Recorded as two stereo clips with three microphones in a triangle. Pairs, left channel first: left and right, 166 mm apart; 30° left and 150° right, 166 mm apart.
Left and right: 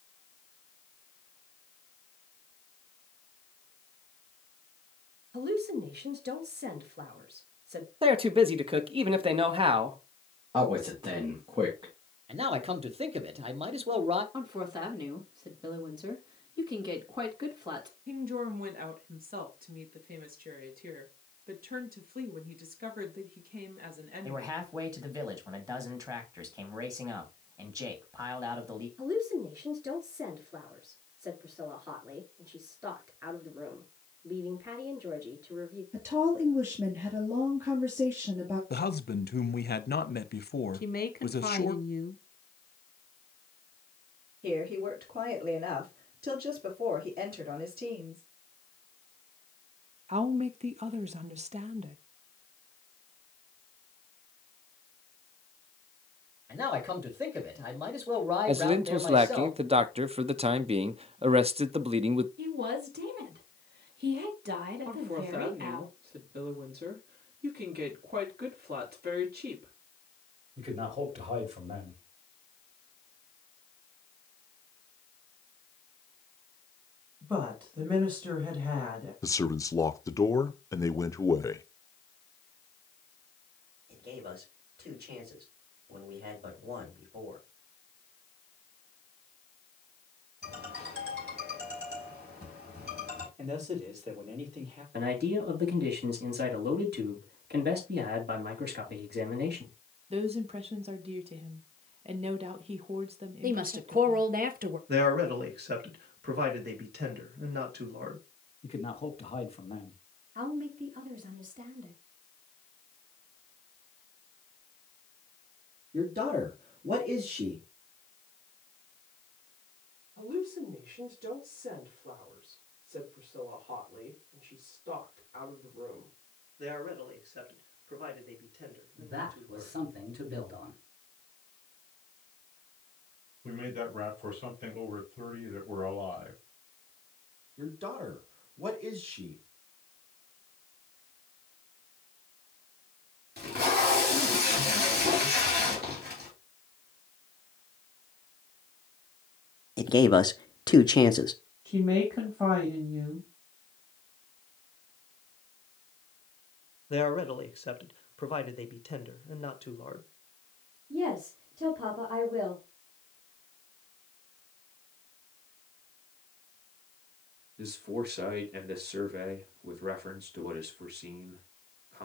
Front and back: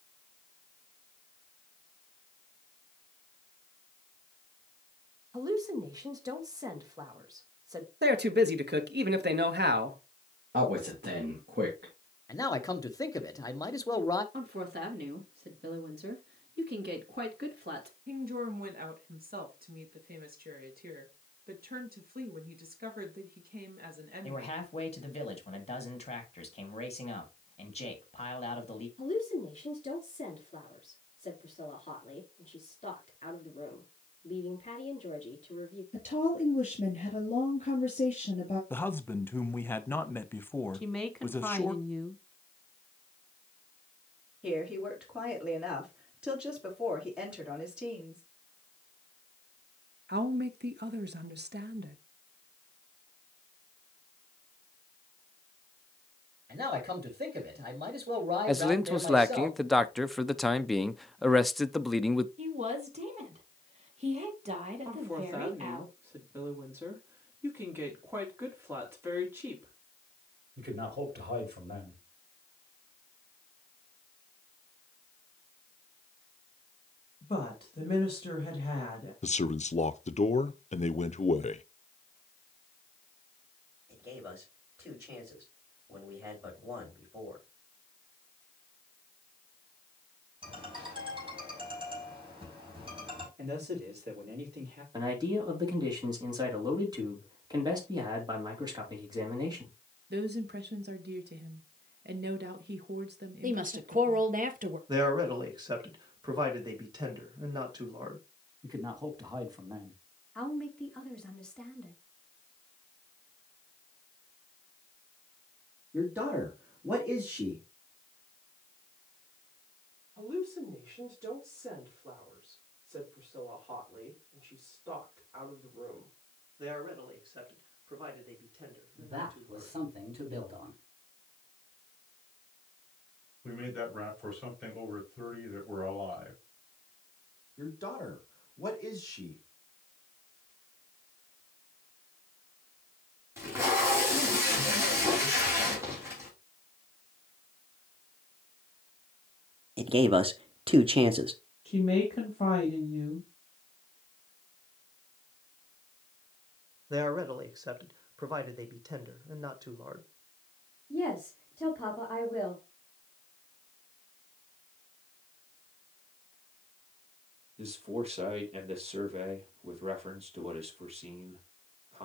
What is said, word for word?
Hallucinations don't send flowers, said... They are too busy to cook, even if they know how. Out with it then, quick. And now I come to think of it, I might as well rot... On Fourth Avenue, said Billy Windsor. You can get quite good flats. King Joram went out himself to meet the famous charioteer, but turned to flee when he discovered that he came as an enemy. They were halfway to the village when a dozen tractors came racing up, and Jake piled out of the leaf. Hallucinations don't send flowers, said Priscilla hotly, and she stalked out of the room, leaving Patty and Georgie to review. A tall Englishman had a long conversation about the husband whom we had not met before. He may confide was a short... in you. Here he worked quietly enough, till just before he entered on his teens. How make the others understand it? And now I come to think of it, I might as well ride. As Lint was myself. lacking, the doctor, for the time being, arrested the bleeding with... He was dead. He had died at On the Fourth very hour, said Billy Windsor. You can get quite good flats very cheap. You could not hope to hide from them. But the minister had had... The servants locked the door, and they went away. It gave us two chances, when we had but one before. And thus it is that when anything happens... An idea of the conditions inside a loaded tube can best be had by microscopic examination. Those impressions are dear to him, and no doubt he hoards them... They must have quarreled afterward. They are readily accepted, provided they be tender and not too large. You could not hope to hide from them. How make the others understand it? Your daughter, what is she? Hallucinations don't send flowers, said Priscilla hotly, and she stalked out of the room. They are readily accepted, provided they be tender. That was something to build on. We made that rap for something over thirty that were alive. Your daughter, what is she? It gave us two chances. She may confide in you. They are readily accepted, provided they be tender and not too large. Yes, tell Papa I will. This foresight and this survey with reference to what is foreseen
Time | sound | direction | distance
5.3 | a woman speaking | 80° right | 1.7 m
8.0 | a man speaking | 150° right | 1.0 m
10.5 | a man speaking | 150° right | 1.8 m
12.3 | a man speaking | 40° right | 0.9 m
14.3 | a woman speaking | 155° right | 2 m
18.1 | a woman speaking | 120° right | 2 m
24.2 | a man speaking | 20° right | 2.0 m
29.0 | a woman speaking | 20° right | 3.5 m
35.9 | a woman speaking | 15° right | 3 m
38.7 | a man speaking | 105° left | 0.7 m
40.7 | a woman speaking | 115° left | 1.0 m
44.4 | a woman speaking | 65° right | 3.5 m
50.1 | a woman speaking | 140° right | 0.8 m
56.5 | a man speaking | 160° right | 3 m
58.5 | a man speaking | 60° right | 0.5 m
62.4 | a woman speaking | 100° right | 2 m
64.8 | a woman speaking | 75° right | 3 m
70.6 | a man speaking | 140° right | 4.5 m
77.2 | a woman speaking | 30° right | 2.5 m
79.2 | a man speaking | 30° left | 0.5 m
83.9 | a man speaking | 70° right | 5.5 m
90.4 | a ringtone | 90° right | 4.5 m
93.4 | a man speaking | 140° right | 4 m
94.9 | a man speaking | 85° right | 3 m
100.1 | a woman speaking | 145° right | 1.3 m
103.4 | a woman speaking | 115° right | 1.0 m
104.9 | a man speaking | 85° right | 2.5 m
108.6 | a man speaking | 145° left | 1.7 m
110.3 | a woman speaking | 55° right | 2.5 m
115.9 | a man speaking | 70° right | 3 m
120.2 | a woman speaking | 75° right | 4.5 m
126.6 | a man speaking | 90° right | 3.5 m
129.0 | a man speaking | 95° right | 4.5 m
133.4 | a man speaking | 55° right | 5 m
137.6 | a man speaking | 40° right | 3.5 m
143.4 | tape being pulled | 75° right | 3 m
149.8 | a man speaking | 155° left | 0.6 m
151.7 | a woman speaking | 25° right | 2 m
156.9 | a man speaking | 145° left | 1.0 m
160.9 | a woman speaking | 45° right | 2.5 m
167.6 | a man speaking | 100° right | 1.9 m